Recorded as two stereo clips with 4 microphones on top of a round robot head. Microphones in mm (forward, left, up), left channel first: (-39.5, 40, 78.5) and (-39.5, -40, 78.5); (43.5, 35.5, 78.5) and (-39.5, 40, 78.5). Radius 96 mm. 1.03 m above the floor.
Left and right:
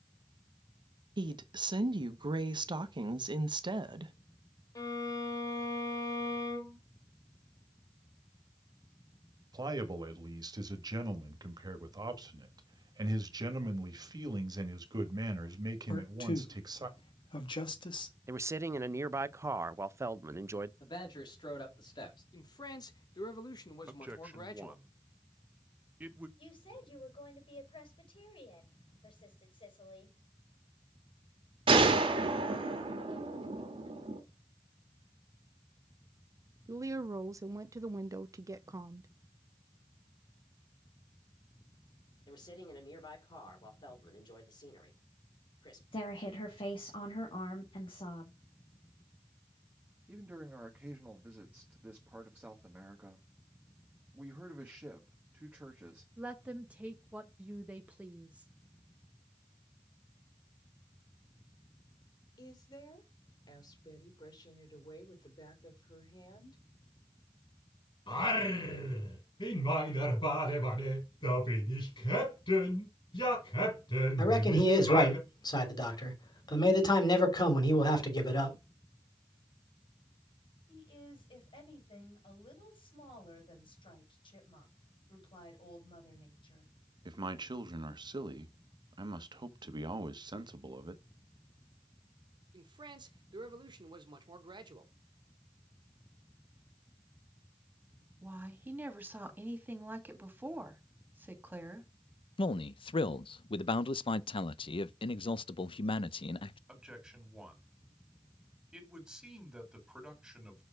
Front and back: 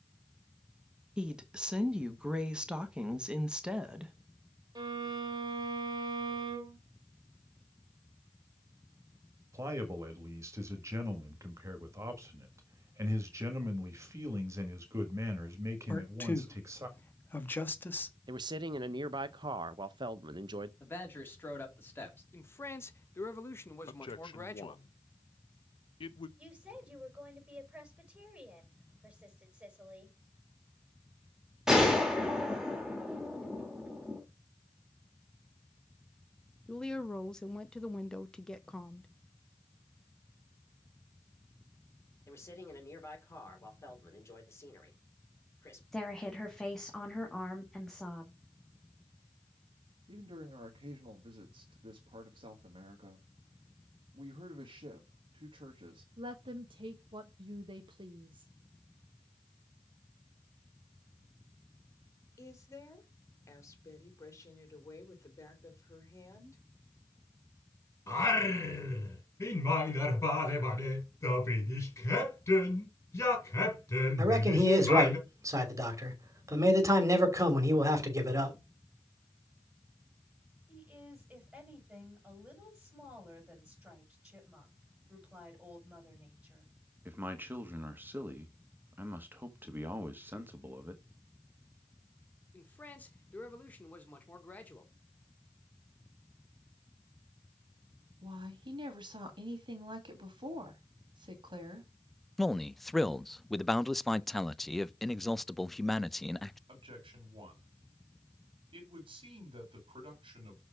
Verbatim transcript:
He'd send you gray stockings instead. Pliable, at least, is a gentleman compared with obstinate, and his gentlemanly feelings and his good manners make him Part at once take side of justice. They were sitting in a nearby car while Feldman enjoyed. The Badger strode up the steps. In France, the revolution was Objection much more gradual. One. It would. You said you were going to be a Presbyterian, persisted Cicely. Julia rose and went to the window to get calmed. They were sitting in a nearby car while Feldman enjoyed the scenery. Chris. Sarah hid her face on her arm and sobbed. Even during our occasional visits to this part of South America, we heard of a ship, two churches. Let them take what view they please. Is there? Asked Betty, brushing it away with the back of her hand. Arr! In my the British captain. Yeah, captain. I reckon he is right, sighed the doctor. But may the time never come when he will have to give it up. He is, if anything, a little smaller than Striped Chipmunk, replied Old Mother Nature. If my children are silly, I must hope to be always sensible of it. In France, the revolution was much more gradual. Why, he never saw anything like it before, said Claire. Molney thrilled with the boundless vitality of inexhaustible humanity in action. Objection one. It would seem that the production of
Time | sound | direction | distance
1.2 | a woman speaking | 105° right | 1.1 m
4.8 | a violin | 135° left | 2 m
9.5 | a man speaking | 125° right | 1.6 m
15.9 | a man speaking | 65° left | 1.5 m
18.3 | a man speaking | 145° right | 0.6 m
20.8 | a man speaking | 60° left | 3 m
22.3 | a man speaking | 55° left | 1.3 m
23.9 | a man speaking | 20° right | 0.8 m
26.4 | a woman speaking | 100° left | 5 m
31.7 | a gunshot | 100° right | 1.3 m
36.7 | a woman speaking | 80° right | 0.6 m
42.3 | a man speaking | 55° left | 4 m
45.9 | a woman speaking | 80° left | 1.7 m
50.1 | a man speaking | 160° right | 1.6 m
56.2 | a woman speaking | 165° right | 1.1 m
62.4 | a woman speaking | 50° left | 3.5 m
68.1 | singing | 55° left | 4.5 m
74.2 | a man speaking | 125° left | 3 m
80.7 | a woman speaking | 100° left | 5 m
87.0 | a man speaking | 115° right | 1.2 m
92.5 | a man speaking | 75° right | 1.7 m
98.2 | a woman speaking | 160° right | 2.5 m
102.4 | a man speaking | 85° left | 0.5 m
106.7 | a man speaking | 170° right | 2.5 m